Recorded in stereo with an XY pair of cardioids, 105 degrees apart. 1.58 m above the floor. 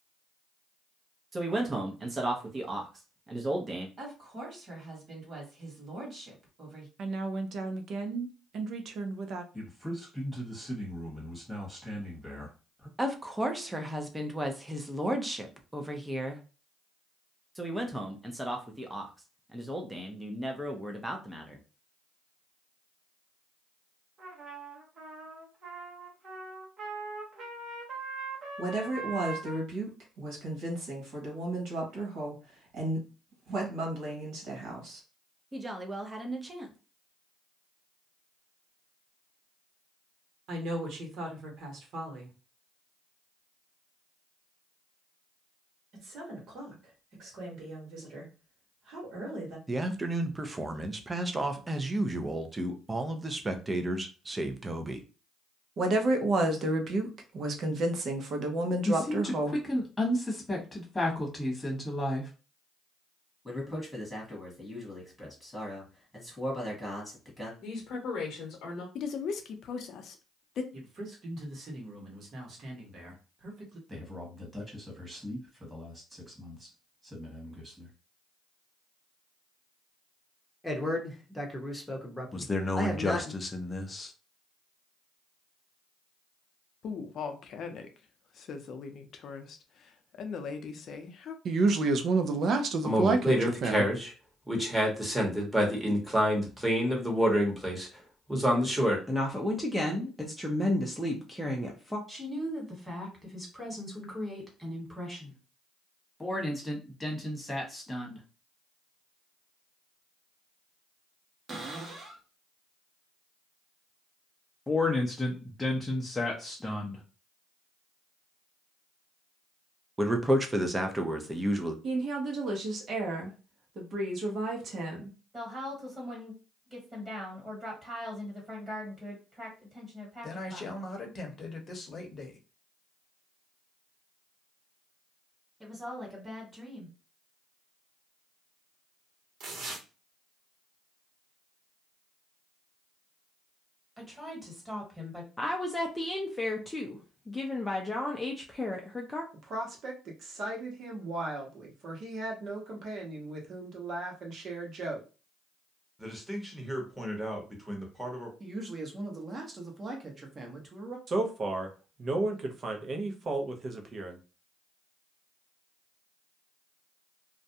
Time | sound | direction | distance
1.3 | a man speaking | 30° right | 0.7 m
4.0 | a woman speaking | 50° right | 1.3 m
7.0 | a woman speaking | 65° right | 0.6 m
9.5 | a man speaking | 5° left | 1.1 m
13.0 | a woman speaking | 10° right | 0.6 m
17.6 | a man speaking | 5° right | 0.6 m
24.2 | a trumpet | 45° right | 0.9 m
28.6 | a woman speaking | 70° right | 1.5 m
35.5 | a woman speaking | 15° right | 0.7 m
40.5 | a woman speaking | 65° right | 1.2 m
45.9 | a woman speaking | 60° right | 1.2 m
49.7 | a man speaking | 20° right | 0.6 m
55.8 | a woman speaking | 55° right | 0.7 m
58.9 | a woman speaking | 5° left | 1.2 m
63.5 | a man speaking | straight ahead | 1.3 m
67.6 | a woman speaking | 65° left | 0.9 m
69.0 | a woman speaking | 60° left | 0.6 m
70.7 | a man speaking | 45° right | 1.1 m
73.9 | a man speaking | 15° right | 1.6 m
80.6 | a man speaking | 10° left | 0.8 m
82.3 | a man speaking | 25° left | 0.5 m
86.8 | a woman speaking | 60° left | 0.6 m
91.5 | a man speaking | 55° right | 0.5 m
92.8 | a man speaking | 10° right | 1.1 m
99.1 | a woman speaking | straight ahead | 0.6 m
102.1 | a woman speaking | 10° right | 1.5 m
106.2 | a man speaking | 10° left | 1.1 m
111.5 | a cupboard door | 30° right | 1.0 m
114.7 | a man speaking | 15° left | 0.6 m
120.0 | a man speaking | 15° right | 0.6 m
121.8 | a woman speaking | 50° right | 0.8 m
125.3 | a woman speaking | 20° right | 1.5 m
130.2 | a man speaking | 40° left | 0.8 m
135.6 | a woman speaking | 15° right | 1.6 m
139.4 | tearing paper | 65° right | 1.2 m
144.0 | a woman speaking | 15° right | 1.5 m
145.4 | a woman speaking | 15° left | 0.5 m
149.3 | a woman speaking | 60° right | 1.0 m
156.0 | a man speaking | 5° right | 1.1 m
158.4 | a man speaking | 30° right | 1.0 m
161.1 | a man speaking | 45° right | 0.7 m